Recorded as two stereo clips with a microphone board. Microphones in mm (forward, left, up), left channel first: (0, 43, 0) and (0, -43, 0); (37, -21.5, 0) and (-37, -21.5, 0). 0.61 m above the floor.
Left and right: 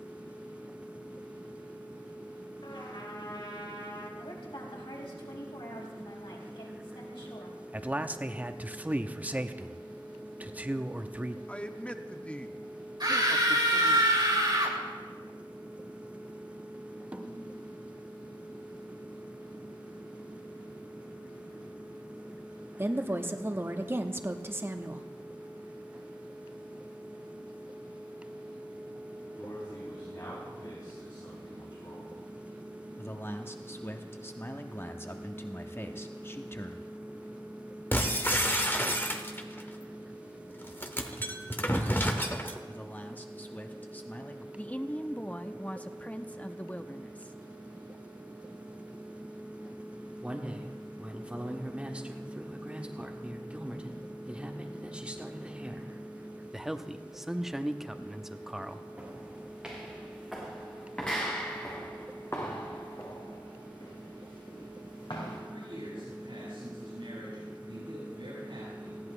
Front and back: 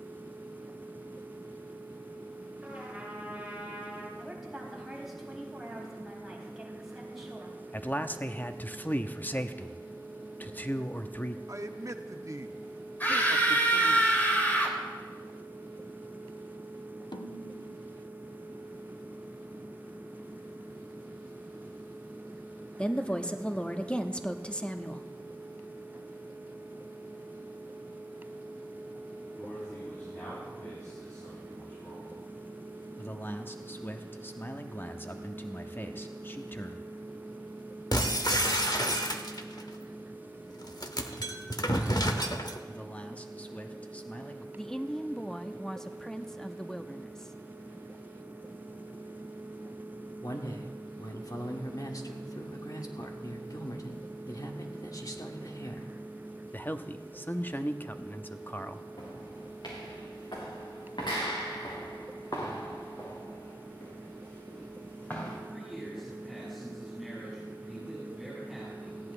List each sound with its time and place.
2.6 s a trumpet: 105° left, 6 m
4.2 s a woman speaking: 95° left, 4 m
7.7 s a man speaking: 35° right, 0.6 m
11.5 s a man speaking: 160° left, 0.8 m
13.0 s a scream: 65° right, 3 m
17.1 s a snare drum: 15° right, 0.6 m
22.8 s a woman speaking: 60° right, 0.7 m
29.4 s a man speaking: 50° left, 4.5 m
33.0 s a man speaking: 40° left, 0.7 m
37.9 s breaking glass: 25° left, 0.9 m
42.7 s a man speaking: 45° left, 1.0 m
44.6 s a woman speaking: 65° left, 0.5 m
50.2 s a man speaking: 15° right, 1.5 m
56.5 s a man speaking: 10° right, 0.6 m
59.0 s footsteps: 15° right, 4 m; by 65.4 s 65° left, 4.5 m
65.5 s a man speaking: 90° right, 6.5 m